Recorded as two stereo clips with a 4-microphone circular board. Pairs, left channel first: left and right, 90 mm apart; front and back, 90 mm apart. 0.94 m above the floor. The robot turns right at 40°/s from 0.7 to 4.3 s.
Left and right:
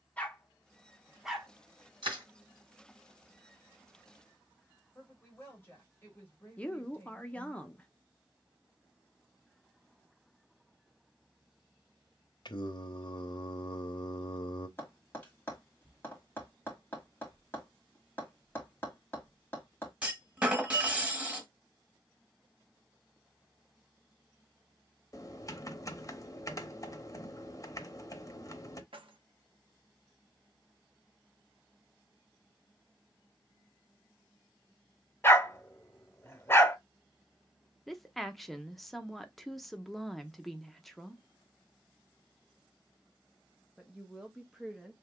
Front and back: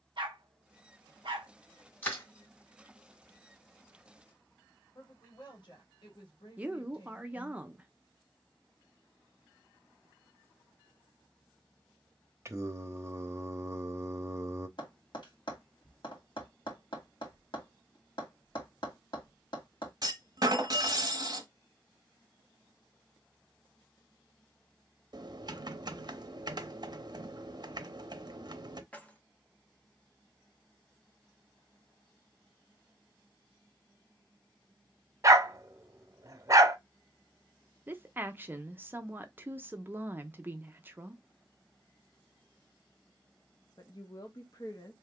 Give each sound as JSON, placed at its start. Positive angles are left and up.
{"t": 0.2, "sound": "a dog barking", "azimuth_deg": 165, "distance_m": 0.9}
{"t": 2.0, "sound": "crushing", "azimuth_deg": -70, "distance_m": 2.0}
{"t": 5.0, "sound": "a woman speaking", "azimuth_deg": 25, "distance_m": 2.0}
{"t": 6.6, "sound": "a woman speaking", "azimuth_deg": 140, "distance_m": 0.6}
{"t": 12.4, "sound": "singing", "azimuth_deg": 120, "distance_m": 0.7}
{"t": 14.8, "sound": "tapping", "azimuth_deg": 20, "distance_m": 2.5}
{"t": 20.0, "sound": "a clunk", "azimuth_deg": -160, "distance_m": 1.0}
{"t": 25.1, "sound": "typing on a keyboard", "azimuth_deg": 140, "distance_m": 0.6}
{"t": 28.9, "sound": "keys jangling", "azimuth_deg": -75, "distance_m": 0.7}
{"t": 35.2, "sound": "a dog barking", "azimuth_deg": 145, "distance_m": 0.8}
{"t": 37.9, "sound": "a woman speaking", "azimuth_deg": 175, "distance_m": 0.6}
{"t": 43.8, "sound": "a woman speaking", "azimuth_deg": -10, "distance_m": 1.1}